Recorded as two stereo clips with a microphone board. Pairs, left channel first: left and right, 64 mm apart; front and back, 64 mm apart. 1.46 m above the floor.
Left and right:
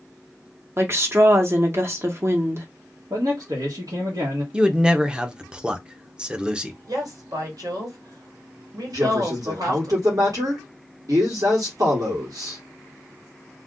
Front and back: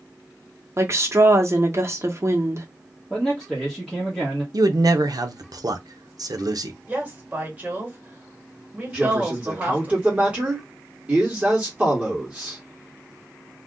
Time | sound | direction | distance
0.8 | a woman speaking | 135° right | 0.9 m
3.1 | a man speaking | 85° right | 0.9 m
4.5 | a man speaking | 165° right | 0.6 m
6.9 | a woman speaking | 110° right | 1.4 m
8.9 | a man speaking | 110° right | 1.2 m